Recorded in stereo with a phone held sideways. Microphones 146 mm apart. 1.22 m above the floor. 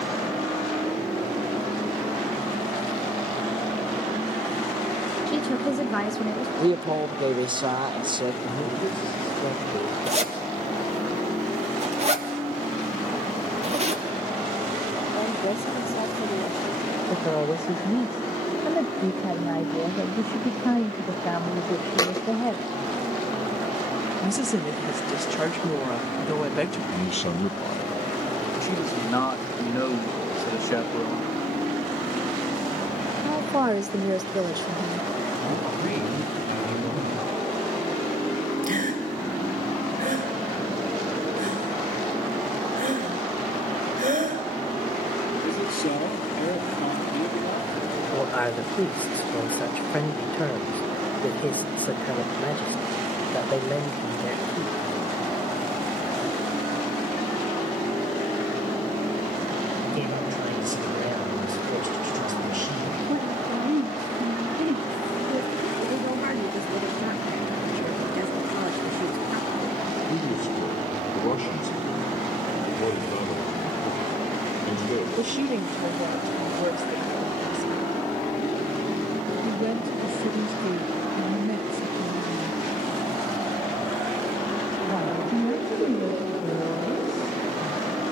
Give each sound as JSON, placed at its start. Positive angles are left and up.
{"t": 5.3, "sound": "a woman speaking", "side_deg": 5, "distance_m": 1.8}
{"t": 6.6, "sound": "a man speaking", "side_deg": -35, "distance_m": 0.7}
{"t": 8.4, "sound": "a man speaking", "side_deg": 35, "distance_m": 4.5}
{"t": 10.1, "sound": "a zipper", "side_deg": -45, "distance_m": 3.0}
{"t": 15.2, "sound": "a woman speaking", "side_deg": 40, "distance_m": 1.1}
{"t": 17.1, "sound": "a woman speaking", "side_deg": 20, "distance_m": 1.1}
{"t": 22.0, "sound": "a thud", "side_deg": 25, "distance_m": 1.6}
{"t": 24.2, "sound": "a woman speaking", "side_deg": 0, "distance_m": 1.8}
{"t": 26.9, "sound": "a man speaking", "side_deg": 50, "distance_m": 0.8}
{"t": 28.6, "sound": "a man speaking", "side_deg": 20, "distance_m": 2.0}
{"t": 33.2, "sound": "a woman speaking", "side_deg": -25, "distance_m": 1.1}
{"t": 35.4, "sound": "a man speaking", "side_deg": -80, "distance_m": 10.0}
{"t": 38.6, "sound": "a gasp", "side_deg": -65, "distance_m": 5.5}
{"t": 45.5, "sound": "a man speaking", "side_deg": 80, "distance_m": 1.9}
{"t": 48.1, "sound": "a man speaking", "side_deg": 10, "distance_m": 1.2}
{"t": 59.8, "sound": "a man speaking", "side_deg": -60, "distance_m": 7.5}
{"t": 63.1, "sound": "a woman speaking", "side_deg": -60, "distance_m": 3.0}
{"t": 65.8, "sound": "a woman speaking", "side_deg": -75, "distance_m": 1.6}
{"t": 70.1, "sound": "a man speaking", "side_deg": 45, "distance_m": 4.5}
{"t": 75.2, "sound": "a woman speaking", "side_deg": -55, "distance_m": 1.6}
{"t": 79.4, "sound": "a woman speaking", "side_deg": -75, "distance_m": 1.7}
{"t": 84.8, "sound": "a woman speaking", "side_deg": 0, "distance_m": 10.0}